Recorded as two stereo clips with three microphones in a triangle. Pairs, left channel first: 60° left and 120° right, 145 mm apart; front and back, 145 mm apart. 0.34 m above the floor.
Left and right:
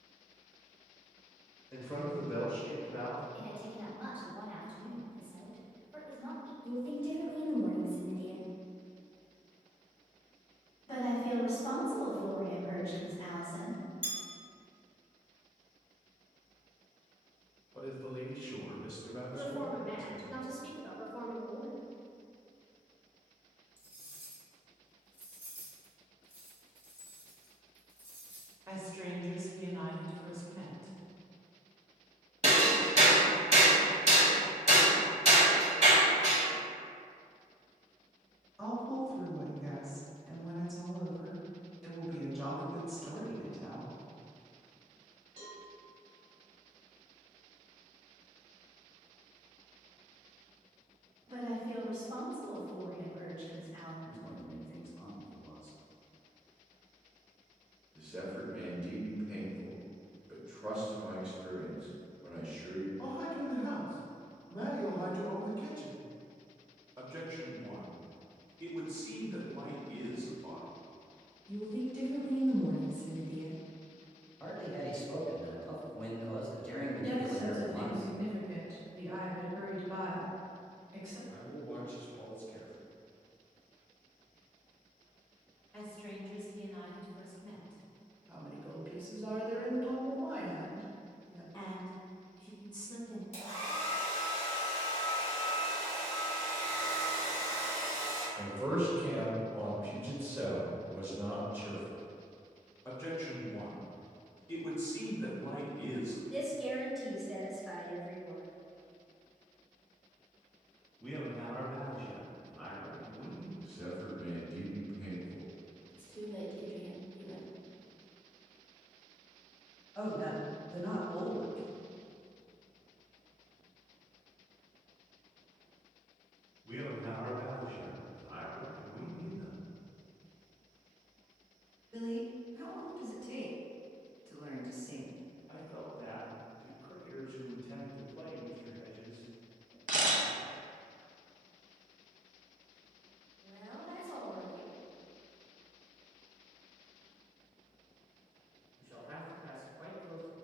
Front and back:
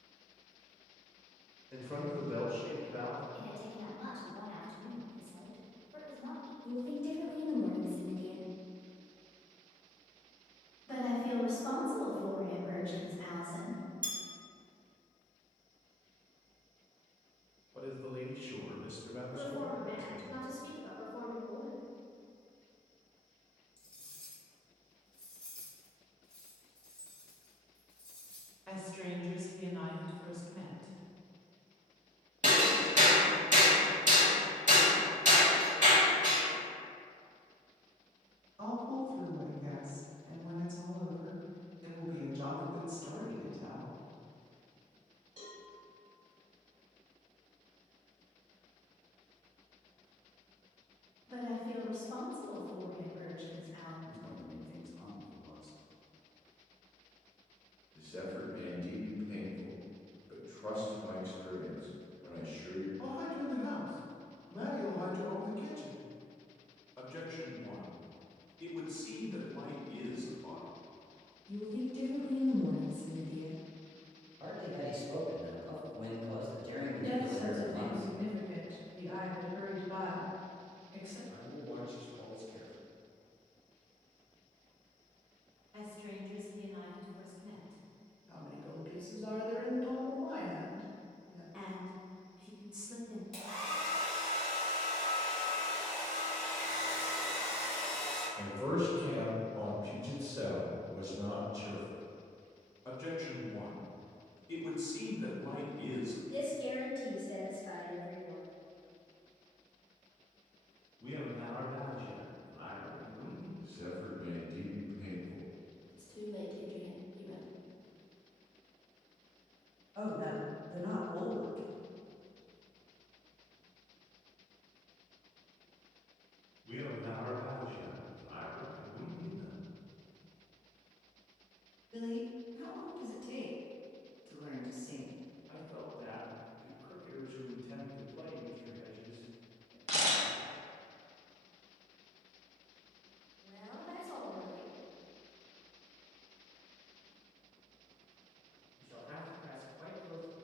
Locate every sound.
1.7 s a man speaking: 80° left, 0.8 m; by 3.2 s 110° left, 1.8 m
3.3 s a woman speaking: 165° left, 1.5 m
6.6 s a woman speaking: 55° left, 1.4 m
10.9 s a woman speaking: 70° left, 1.7 m
14.0 s a bell: 165° right, 0.6 m
17.7 s a man speaking: 50° left, 1.0 m
19.3 s a woman speaking: 20° right, 1.0 m
23.8 s cutlery clinking: 70° right, 0.6 m
28.7 s a woman speaking: 80° right, 0.8 m
32.4 s hammering: 155° right, 0.8 m
38.6 s a woman speaking: 150° left, 1.5 m
45.4 s a cowbell: 160° right, 1.0 m
51.3 s a woman speaking: 130° right, 1.3 m
54.0 s a man speaking: 85° left, 0.8 m
58.0 s a man speaking: 45° right, 1.0 m
63.0 s a man speaking: 50° left, 1.0 m
67.0 s a man speaking: 80° right, 1.1 m
71.5 s a woman speaking: 170° right, 1.4 m
74.4 s a man speaking: 140° left, 1.2 m
77.0 s a woman speaking: 130° right, 1.4 m
81.3 s a man speaking: 5° right, 1.0 m
85.7 s a woman speaking: 130° left, 1.7 m
88.3 s a woman speaking: 65° right, 1.1 m
91.5 s a woman speaking: 100° left, 1.2 m
93.3 s a hair dryer: 85° left, 1.6 m
98.4 s a man speaking: 170° right, 1.0 m
102.8 s a man speaking: 25° left, 1.0 m
106.3 s a woman speaking: 30° right, 1.1 m
111.0 s a man speaking: 145° left, 1.1 m
113.6 s a man speaking: 155° left, 1.9 m
115.9 s a woman speaking: straight ahead, 0.9 m
120.0 s a woman speaking: 135° left, 1.8 m
126.6 s a man speaking: 175° right, 1.8 m
131.9 s a woman speaking: 165° right, 1.8 m
135.5 s a man speaking: 40° left, 1.4 m
139.9 s a camera shutter: 145° right, 0.7 m
143.4 s a woman speaking: 90° right, 1.3 m
148.8 s a man speaking: 125° right, 1.5 m